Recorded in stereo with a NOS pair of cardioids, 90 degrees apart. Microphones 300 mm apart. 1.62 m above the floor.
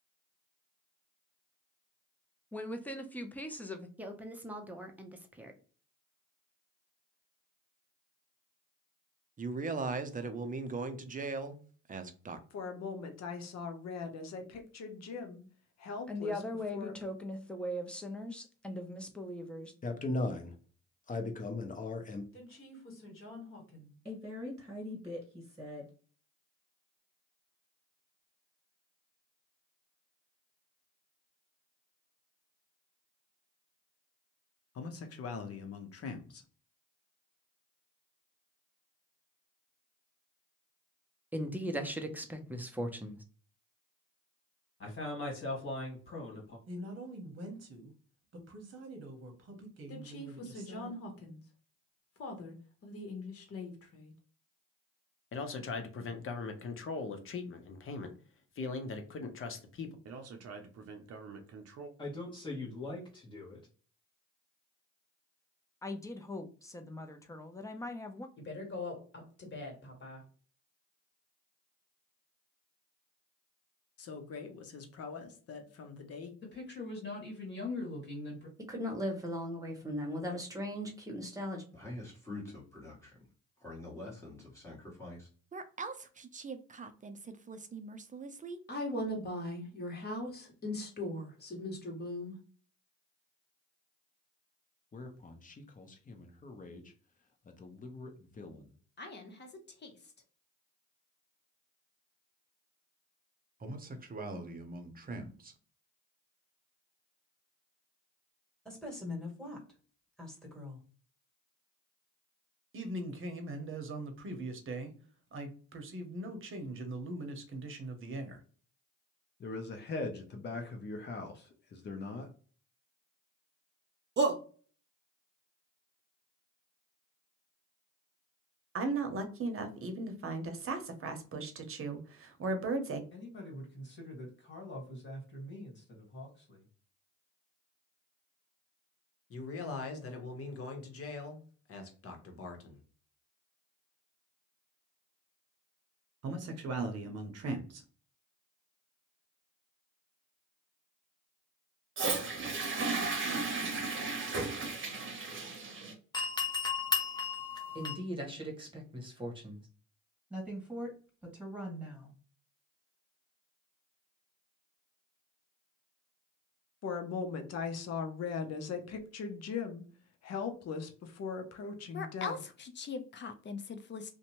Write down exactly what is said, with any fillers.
When within a few paces of He opened the small door and disappeared. You realize that it will mean going to jail? Asked Doc. For a moment I saw red as I pictured Jim, helpless. And the other way betokeneth the way of sinners and of misbelievers. Chapter nine. I become an R M. The chief was Sir John Hawkins. A very tidy bit, he said. Homosexuality among tramps. Indeed, I should expect misfortunes. I found myself lying prone upon. They not only went to, but presided over a public game. The chief was Sir John Hawkins, father of the English slave trade. It also tried to prevent government control of treatment and payment, feeling that it couldn't trust the people. It also tried to prevent government control. I don't say you'd like to do it. I did hope, said the mother turtle, that I might have one. You better go up to bed, Papa. So great was his prowess that from the day the picture was not even younger looking than. He could not live for long away from them without a strange, cute nostalgia. The highest fruits of production are in the lessons of sacrifice. Where else could she have caught them? Said Felicity mercilessly. I want to buy your house and store, said Mister Bloom. Whereupon she calls him in her rage a deliberate villain. Ian has a taste. Homosexuality among tramps. A specimen of what? Asked the girl. Evening came, and as on the previous day, I perceived no change in the luminous condition of the air. There is a hedge at the back of your house, is there not? Whoa! I'm not lucky enough even to find a sassafras bush to chew, or a bird's egg. Anybody would consider that Karloff was after me instead of Hawksley. You realize that it will mean going to jail? Asked Doctor Barton. Homosexuality among tramps. Indeed, I should expect misfortunes. Nothing for it but to run now. For a moment I saw red as I pictured Jim, helpless before approaching Where death. Where else could she have caught them? Said Felicity.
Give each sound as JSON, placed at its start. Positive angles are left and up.
{"t": 2.5, "sound": "a woman speaking", "azimuth_deg": 5, "distance_m": 0.5}
{"t": 4.0, "sound": "a woman speaking", "azimuth_deg": -5, "distance_m": 0.6}
{"t": 9.4, "sound": "a man speaking", "azimuth_deg": -30, "distance_m": 0.5}
{"t": 12.5, "sound": "a woman speaking", "azimuth_deg": 60, "distance_m": 0.8}
{"t": 16.1, "sound": "a woman speaking", "azimuth_deg": 5, "distance_m": 0.6}
{"t": 19.8, "sound": "a man speaking", "azimuth_deg": 25, "distance_m": 0.7}
{"t": 22.3, "sound": "a woman speaking", "azimuth_deg": 45, "distance_m": 1.7}
{"t": 24.1, "sound": "a woman speaking", "azimuth_deg": -10, "distance_m": 1.8}
{"t": 34.8, "sound": "a man speaking", "azimuth_deg": 50, "distance_m": 0.8}
{"t": 41.3, "sound": "a man speaking", "azimuth_deg": -5, "distance_m": 0.5}
{"t": 44.8, "sound": "a man speaking", "azimuth_deg": 45, "distance_m": 1.8}
{"t": 46.7, "sound": "a woman speaking", "azimuth_deg": -45, "distance_m": 0.9}
{"t": 49.9, "sound": "a woman speaking", "azimuth_deg": 50, "distance_m": 1.1}
{"t": 55.3, "sound": "a man speaking", "azimuth_deg": 45, "distance_m": 0.8}
{"t": 60.0, "sound": "a man speaking", "azimuth_deg": -55, "distance_m": 0.6}
{"t": 62.0, "sound": "a man speaking", "azimuth_deg": 15, "distance_m": 1.0}
{"t": 65.8, "sound": "a woman speaking", "azimuth_deg": 10, "distance_m": 0.5}
{"t": 68.4, "sound": "a woman speaking", "azimuth_deg": 35, "distance_m": 1.6}
{"t": 74.0, "sound": "a man speaking", "azimuth_deg": 55, "distance_m": 0.8}
{"t": 76.4, "sound": "a woman speaking", "azimuth_deg": 40, "distance_m": 1.7}
{"t": 78.6, "sound": "a woman speaking", "azimuth_deg": -10, "distance_m": 1.0}
{"t": 81.7, "sound": "a man speaking", "azimuth_deg": 10, "distance_m": 1.3}
{"t": 85.5, "sound": "a woman speaking", "azimuth_deg": -25, "distance_m": 0.5}
{"t": 88.7, "sound": "a woman speaking", "azimuth_deg": 35, "distance_m": 1.4}
{"t": 94.9, "sound": "a man speaking", "azimuth_deg": 30, "distance_m": 0.8}
{"t": 99.0, "sound": "a woman speaking", "azimuth_deg": 35, "distance_m": 1.0}
{"t": 103.6, "sound": "a man speaking", "azimuth_deg": -30, "distance_m": 0.8}
{"t": 108.7, "sound": "a woman speaking", "azimuth_deg": 0, "distance_m": 1.6}
{"t": 112.7, "sound": "a man speaking", "azimuth_deg": -45, "distance_m": 0.9}
{"t": 119.4, "sound": "a man speaking", "azimuth_deg": 35, "distance_m": 0.6}
{"t": 124.2, "sound": "a shout", "azimuth_deg": -35, "distance_m": 0.6}
{"t": 128.8, "sound": "a woman speaking", "azimuth_deg": -45, "distance_m": 0.8}
{"t": 133.1, "sound": "a man speaking", "azimuth_deg": 40, "distance_m": 1.8}
{"t": 139.3, "sound": "a man speaking", "azimuth_deg": 50, "distance_m": 1.1}
{"t": 146.2, "sound": "a man speaking", "azimuth_deg": -55, "distance_m": 0.7}
{"t": 152.0, "sound": "a toilet flushing", "azimuth_deg": -40, "distance_m": 0.8}
{"t": 156.1, "sound": "a doorbell", "azimuth_deg": 15, "distance_m": 0.7}
{"t": 157.8, "sound": "a man speaking", "azimuth_deg": -15, "distance_m": 1.2}
{"t": 160.3, "sound": "a woman speaking", "azimuth_deg": -5, "distance_m": 1.8}
{"t": 166.8, "sound": "a woman speaking", "azimuth_deg": 55, "distance_m": 0.6}
{"t": 171.9, "sound": "a woman speaking", "azimuth_deg": 40, "distance_m": 0.6}